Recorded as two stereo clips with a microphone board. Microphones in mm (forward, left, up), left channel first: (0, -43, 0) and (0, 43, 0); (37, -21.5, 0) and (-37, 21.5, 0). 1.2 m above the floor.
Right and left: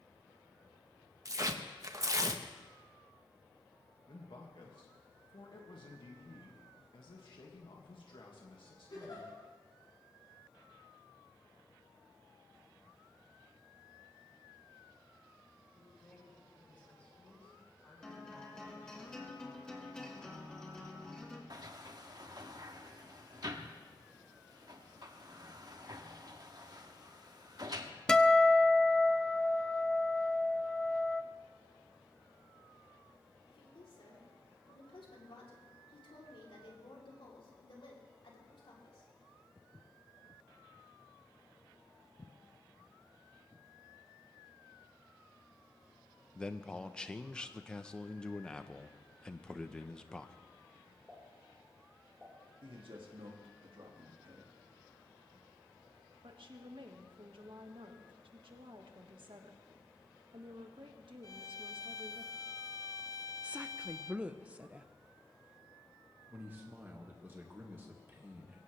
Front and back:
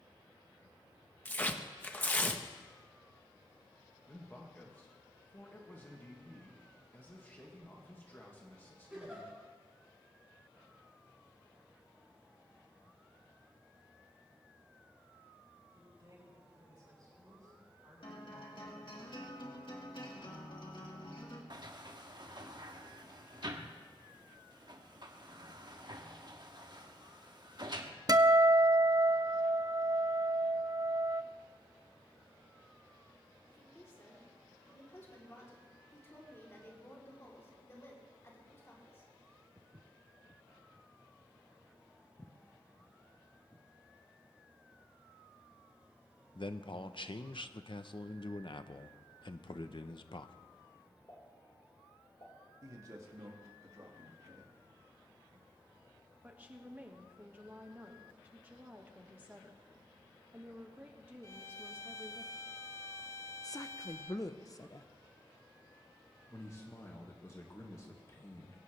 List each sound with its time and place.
1.2 s tearing paper: 40° left, 0.9 m
4.1 s a man speaking: 100° right, 1.9 m
8.9 s a giggle: 130° right, 9 m
15.7 s a woman speaking: 165° right, 9.5 m
18.0 s a guitar: 10° right, 2.5 m
21.5 s a sliding door: 120° left, 1.1 m
28.1 s a guitar: 170° right, 0.6 m
33.5 s a woman speaking: 90° right, 3.5 m
39.6 s footsteps: 165° right, 1.5 m; by 43.7 s 15° right, 2 m
46.4 s a man speaking: 10° right, 0.8 m
51.1 s a pop: 10° left, 4 m
52.6 s a man speaking: 100° left, 1.8 m
56.2 s a woman speaking: 80° left, 1.6 m
61.2 s a violin: 70° right, 0.6 m
63.4 s a woman speaking: 15° left, 0.7 m
66.3 s a man speaking: 25° left, 1.7 m